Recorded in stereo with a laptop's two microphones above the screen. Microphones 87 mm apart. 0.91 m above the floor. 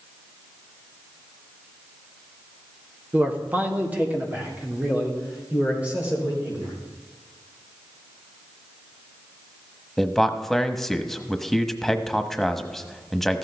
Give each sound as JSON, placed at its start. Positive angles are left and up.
{"t": 3.1, "sound": "a man speaking", "side_deg": -20, "distance_m": 0.7}
{"t": 10.0, "sound": "a man speaking", "side_deg": 0, "distance_m": 1.1}